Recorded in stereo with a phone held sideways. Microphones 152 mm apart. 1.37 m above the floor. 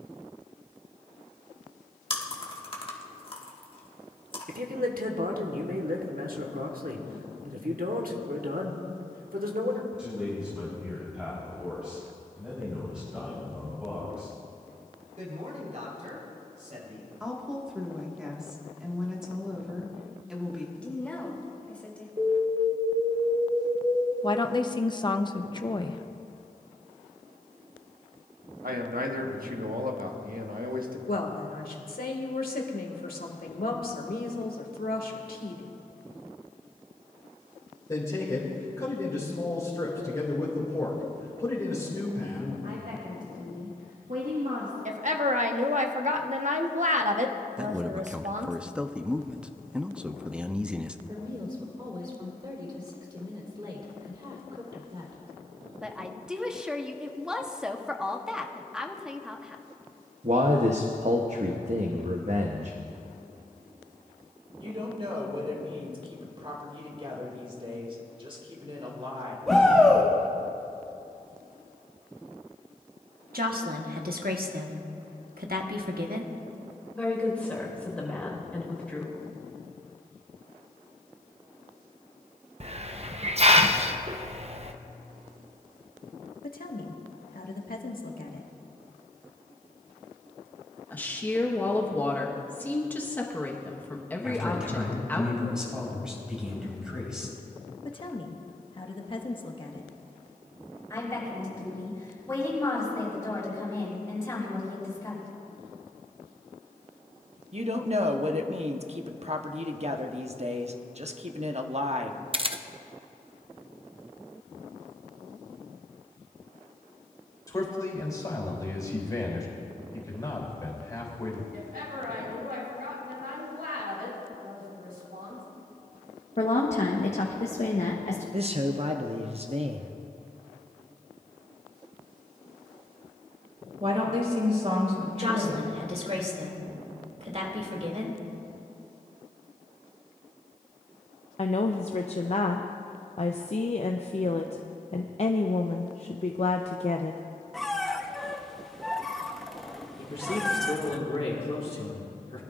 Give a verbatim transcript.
If you can lick Ted Barton, you may lick the Master of Broxley. And if you don't, we're done. For there's no one... Two ladies went here to pat the horse, and then they noticed diamond on the box. Good morning, Doctor, said he. I'll pull through, I guess, and when it's all over, it will be... No, I said to him. Why don't they sing songs of joy? I am neither, but you know all about me, and I always do. Well, then I should say you were sickening for something, mumps or measles or thrush or T B. Then take it, cut it into small strips together with the pork. Put it in a stew pan. I beckoned to Clea, waiting modestly. If ever I knew I'd forgotten, then I'm glad of it. That would have accounted for his stealthy movement, and also for the uneasiness. The meals were always from thirty to sixty minutes late, and half cooked at that. But I do assure you it was so for all that, and I will tell you how it happened. Why this paltry thing, revenge? You don't know what it means keeping property together these days, just keeping it alive. Woo! Jocelyn had disgraced them. Could that be forgiven? Very good, sir, said the man, and withdrew. But tell me, how do the peasants look at it? A sheer wall of water seemed to separate them from every After object time, out. The numerous followers began to increase. But tell me, how do the peasants look at it? I beckoned to Clea, waiting modestly at the door to come in and tell me what he had discovered. You don't know what it means keeping property together these days, just keeping it alive. Swiftly and silently as he vanished, he could not have been halfway to... If ever I knew I'd forgotten, then I'm glad of it, was the response. For a long time, they talked this way and that as to... This hope, I believe, is vain. Why don't they sing songs of joy? Jocelyn had disgraced them. Could that be forgiven? I know he's rich in that. I see and feel it, and any woman should be glad to get it. He perceived this girl in gray close to him. Her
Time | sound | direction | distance
2.1 | chewing | 35° left (ahead or behind) | 1.5 m
4.5 | a man speaking | 70° right (ahead or behind) | 1.3 m
9.9 | a man speaking | 5° right (ahead or behind) | 4 m
15.2 | a man speaking | 50° right (ahead or behind) | 4 m
17.2 | a woman speaking | 5° right (ahead or behind) | 1.7 m
20.8 | a woman speaking | 10° left (ahead or behind) | 3 m
22.2 | an alarm | 30° right (ahead or behind) | 3.5 m
24.2 | a woman speaking | 30° left (ahead or behind) | 0.7 m
28.6 | a man speaking | 70° right (ahead or behind) | 1.3 m
31.1 | a woman speaking | 75° left (ahead or behind) | 1.9 m
37.9 | a man speaking | 25° left (ahead or behind) | 2.5 m
42.6 | a woman speaking | 60° right (ahead or behind) | 1.7 m
44.9 | a woman speaking | 55° right (ahead or behind) | 1.0 m
47.6 | a man speaking | 5° right (ahead or behind) | 0.6 m
51.1 | a woman speaking | 30° right (ahead or behind) | 4 m
55.8 | a woman speaking | 5° right (ahead or behind) | 1.0 m
60.2 | a man speaking | 50° right (ahead or behind) | 0.9 m
64.6 | a woman speaking | 35° right (ahead or behind) | 2.5 m
69.5 | a shout | centre (ahead or behind) | 1.4 m
73.3 | a woman speaking | 80° right | 1.3 m
77.0 | a woman speaking | 10° left (ahead or behind) | 4.5 m
82.6 | a hiss | 45° right (ahead or behind) | 0.7 m
86.4 | a woman speaking | 75° left (ahead or behind) | 1.6 m
90.9 | a woman speaking | 10° left (ahead or behind) | 1.2 m
94.2 | a man speaking | 5° right (ahead or behind) | 4 m
97.8 | a woman speaking | 35° left (ahead or behind) | 1.5 m
100.9 | a woman speaking | 20° left (ahead or behind) | 5.5 m
107.5 | a woman speaking | 45° right (ahead or behind) | 0.9 m
112.3 | a camera shutter | 40° right (ahead or behind) | 0.6 m
117.5 | a man speaking | 25° left (ahead or behind) | 3 m
121.5 | a woman speaking | 85° right | 5 m
126.4 | a woman speaking | 50° left (ahead or behind) | 1.1 m
128.3 | a man speaking | 45° right (ahead or behind) | 0.6 m
133.8 | a woman speaking | 45° right (ahead or behind) | 4 m
135.2 | a woman speaking | 45° right (ahead or behind) | 2.5 m
141.4 | a woman speaking | 45° left (ahead or behind) | 0.6 m
147.5 | a squeak | centre (ahead or behind) | 0.9 m
150.0 | a man speaking | 40° left (ahead or behind) | 1.7 m